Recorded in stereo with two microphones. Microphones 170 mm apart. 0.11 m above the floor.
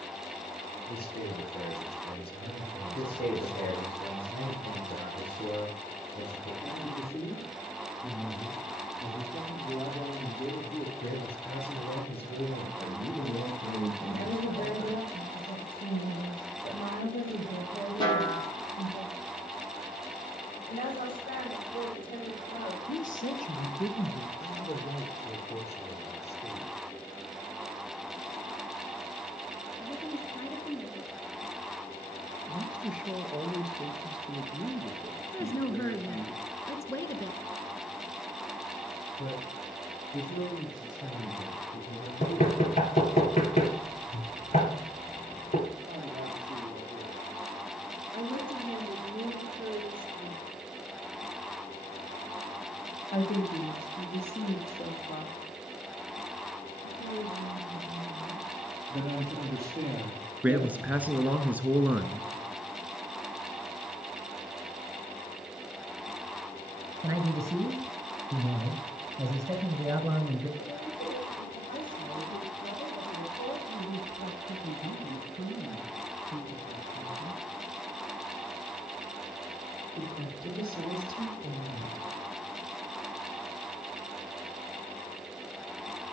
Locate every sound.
0.9 s a man speaking: 75° left (ahead or behind), 5.5 m
2.9 s a man speaking: 30° left (ahead or behind), 6.5 m
6.6 s a man speaking: 40° left (ahead or behind), 3.5 m
11.0 s a man speaking: 35° left (ahead or behind), 5.5 m
12.8 s a man speaking: 30° left (ahead or behind), 6 m
14.1 s a woman speaking: 60° left (ahead or behind), 5.5 m
18.0 s a snare drum: 25° left (ahead or behind), 7 m
20.7 s a woman speaking: 60° left (ahead or behind), 8 m
22.9 s a woman speaking: 50° left (ahead or behind), 1.8 m
24.4 s a man speaking: 40° left (ahead or behind), 4 m
29.8 s a woman speaking: 20° left (ahead or behind), 1.8 m
32.5 s a man speaking: 5° right (ahead or behind), 1.5 m
35.3 s a woman speaking: 20° left (ahead or behind), 1.1 m
39.2 s a man speaking: 55° left (ahead or behind), 5.5 m
42.2 s knocking: 45° left (ahead or behind), 2.0 m
45.9 s a man speaking: 25° right (ahead or behind), 2.5 m
48.1 s a woman speaking: 30° right (ahead or behind), 2.0 m
53.1 s a woman speaking: 45° left (ahead or behind), 3 m
56.8 s a woman speaking: 55° left (ahead or behind), 7.5 m
58.9 s a man speaking: 15° right (ahead or behind), 3 m
60.4 s a man speaking: 10° right (ahead or behind), 1.1 m
67.0 s a man speaking: 20° right (ahead or behind), 1.7 m
70.6 s a woman speaking: 55° left (ahead or behind), 7 m
73.7 s a woman speaking: 75° left (ahead or behind), 8 m
80.0 s a woman speaking: 25° right (ahead or behind), 4.5 m